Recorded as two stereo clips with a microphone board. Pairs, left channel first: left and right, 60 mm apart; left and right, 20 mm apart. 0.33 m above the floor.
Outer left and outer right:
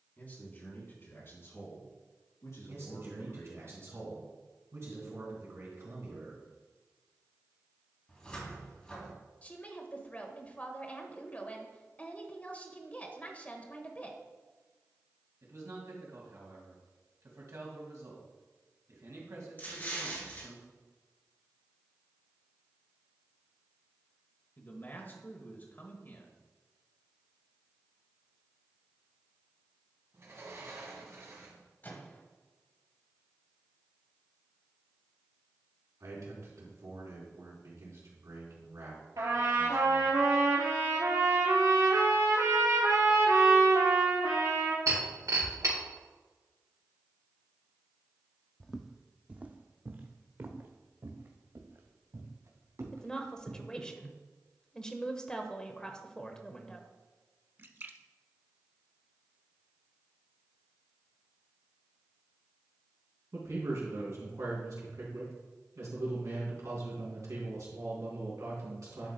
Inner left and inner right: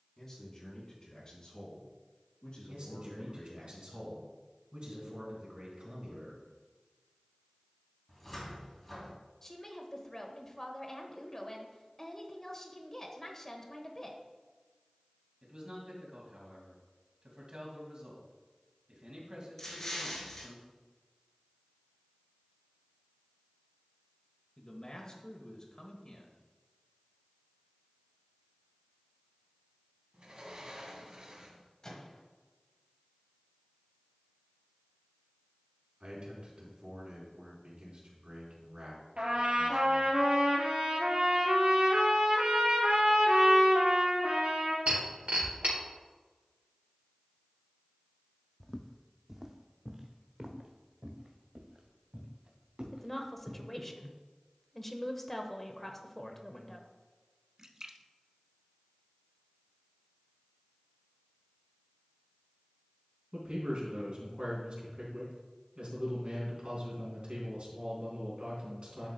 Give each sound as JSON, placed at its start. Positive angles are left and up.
{"t": 0.2, "sound": "a man speaking", "side_deg": 30, "distance_m": 3.0}
{"t": 2.7, "sound": "a man speaking", "side_deg": -45, "distance_m": 3.5}
{"t": 8.1, "sound": "a cupboard door", "side_deg": 15, "distance_m": 2.5}
{"t": 9.4, "sound": "a woman speaking", "side_deg": 25, "distance_m": 1.1}
{"t": 15.4, "sound": "a man speaking", "side_deg": -55, "distance_m": 2.5}
{"t": 19.6, "sound": "an explosion", "side_deg": 30, "distance_m": 2.5}
{"t": 24.6, "sound": "a man speaking", "side_deg": 35, "distance_m": 1.1}
{"t": 30.1, "sound": "a sliding door", "side_deg": -45, "distance_m": 1.8}
{"t": 31.8, "sound": "a microwave", "side_deg": 35, "distance_m": 1.4}
{"t": 36.0, "sound": "a man speaking", "side_deg": -70, "distance_m": 3.5}
{"t": 39.2, "sound": "a trumpet", "side_deg": -80, "distance_m": 2.5}
{"t": 44.9, "sound": "breaking glass", "side_deg": -65, "distance_m": 4.0}
{"t": 48.6, "sound": "footsteps", "side_deg": 10, "distance_m": 0.7}
{"t": 52.9, "sound": "a woman speaking", "side_deg": 10, "distance_m": 0.8}
{"t": 57.6, "sound": "a splash", "side_deg": -40, "distance_m": 0.7}
{"t": 63.3, "sound": "a man speaking", "side_deg": -60, "distance_m": 3.0}